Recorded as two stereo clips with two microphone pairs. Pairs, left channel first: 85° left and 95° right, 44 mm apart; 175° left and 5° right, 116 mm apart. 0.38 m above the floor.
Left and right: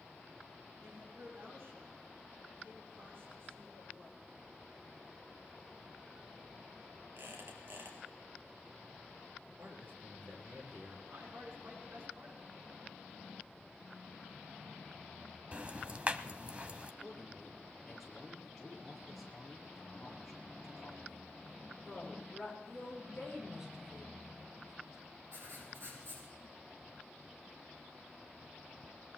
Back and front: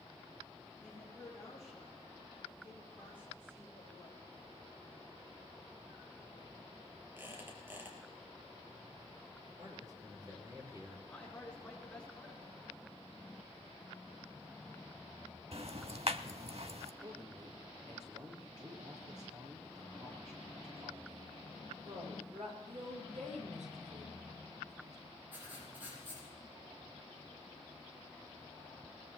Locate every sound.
0.8 s a woman speaking: 105° right, 6.5 m; by 4.2 s 70° right, 8 m
7.2 s a squeak: 75° right, 4.5 m
9.6 s a man speaking: 65° right, 6.5 m
11.1 s a man speaking: 105° right, 5 m
15.5 s ticking: 35° right, 0.7 m
17.0 s a man speaking: 5° right, 6.5 m
21.9 s a woman speaking: 15° right, 7 m
25.3 s writing: 80° right, 7.5 m